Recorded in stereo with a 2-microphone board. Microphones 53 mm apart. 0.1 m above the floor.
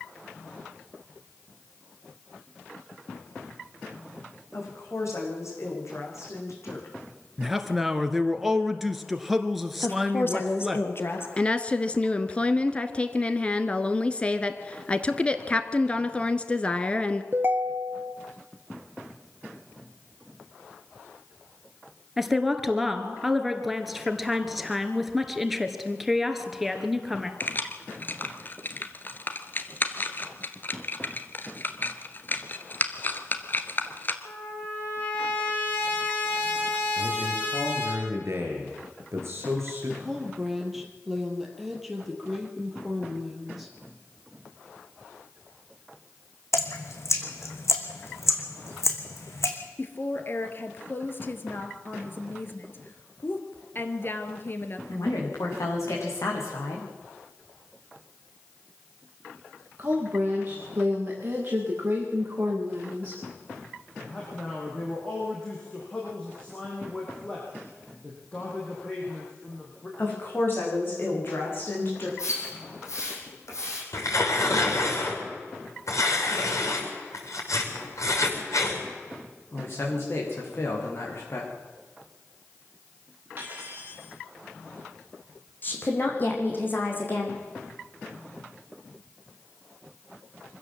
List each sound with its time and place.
4.5 s a woman speaking: 65° left (ahead or behind), 7.5 m
7.4 s a man speaking: 5° right (ahead or behind), 1.3 m
9.8 s a woman speaking: 45° left (ahead or behind), 2 m
11.4 s a woman speaking: 25° left (ahead or behind), 1.2 m
17.3 s a ringtone: 40° right (ahead or behind), 1.2 m
22.2 s a woman speaking: 5° right (ahead or behind), 1.9 m
27.4 s keys jangling: 40° left (ahead or behind), 1.4 m
34.2 s a trumpet: 40° left (ahead or behind), 7 m
37.0 s a man speaking: 55° right (ahead or behind), 7.5 m
40.0 s a woman speaking: centre (ahead or behind), 3 m
46.5 s dripping: 65° left (ahead or behind), 2.5 m
49.8 s a woman speaking: 45° left (ahead or behind), 2 m
54.9 s a woman speaking: 70° left (ahead or behind), 7.5 m
59.8 s a woman speaking: 35° right (ahead or behind), 8.5 m
64.0 s a man speaking: 20° left (ahead or behind), 5.5 m
70.0 s a woman speaking: 45° left (ahead or behind), 8.5 m
72.2 s a splash: 65° left (ahead or behind), 5 m
73.9 s tearing paper: 65° left (ahead or behind), 6.5 m
79.5 s a man speaking: 50° left (ahead or behind), 8 m
83.4 s cutlery clinking: 35° right (ahead or behind), 8 m
85.6 s a woman speaking: 40° left (ahead or behind), 5 m